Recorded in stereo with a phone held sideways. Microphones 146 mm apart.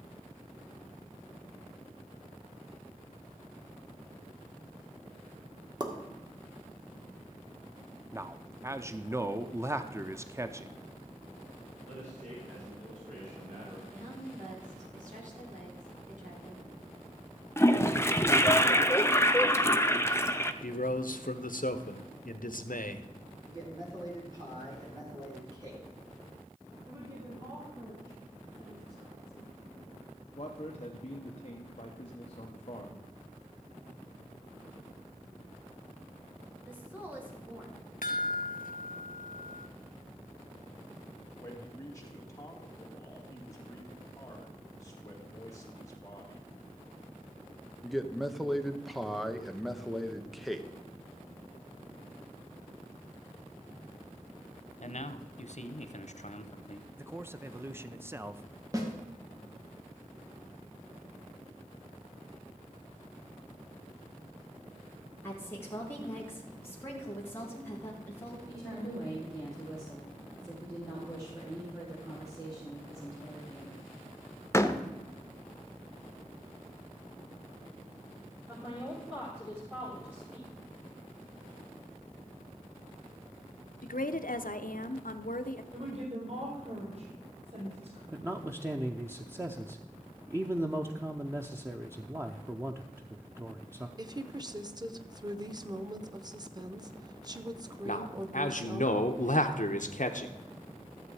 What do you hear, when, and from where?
5.8 s a pop: 30° right (ahead or behind), 1.7 m
8.1 s a man speaking: 20° right (ahead or behind), 0.6 m
11.8 s a man speaking: 60° right (ahead or behind), 3 m
13.9 s a woman speaking: 65° right (ahead or behind), 3.5 m
17.6 s a toilet flushing: 20° left (ahead or behind), 0.6 m
20.6 s a man speaking: 80° left, 0.9 m
23.5 s a man speaking: 30° right (ahead or behind), 3.5 m
26.9 s a woman speaking: 25° right (ahead or behind), 3 m
30.4 s a man speaking: 45° left (ahead or behind), 1.0 m
36.7 s a woman speaking: 15° right (ahead or behind), 2.5 m
38.0 s a chime: 85° left, 0.7 m
41.4 s a man speaking: 20° left (ahead or behind), 2.5 m
47.8 s a man speaking: centre (ahead or behind), 0.9 m
54.8 s a man speaking: 55° left (ahead or behind), 0.8 m
56.9 s a man speaking: 15° right (ahead or behind), 0.5 m
58.7 s a snare drum: 25° right (ahead or behind), 2 m
65.2 s a woman speaking: 15° left (ahead or behind), 1.9 m
68.5 s a woman speaking: 20° right (ahead or behind), 4.5 m
74.5 s a door slam: 20° left (ahead or behind), 0.8 m
78.5 s a woman speaking: 10° right (ahead or behind), 5 m
83.8 s a woman speaking: 90° left, 0.7 m
85.7 s a woman speaking: 50° right (ahead or behind), 5 m
88.1 s a man speaking: 20° right (ahead or behind), 0.6 m
94.0 s a woman speaking: 30° right (ahead or behind), 0.8 m
97.8 s a man speaking: 65° left (ahead or behind), 0.7 m